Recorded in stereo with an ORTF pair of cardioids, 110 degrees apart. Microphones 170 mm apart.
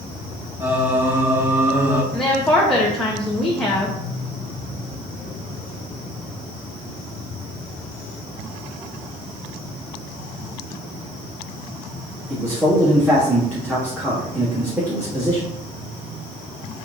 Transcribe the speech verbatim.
Uh, and they have far better times than we have. It was folded and fastened to Top's car in a conspicuous position.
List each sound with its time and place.
0.6 s singing: 15° right, 0.9 m
2.1 s a woman speaking: 5° left, 0.8 m
12.3 s a man speaking: 15° right, 1.8 m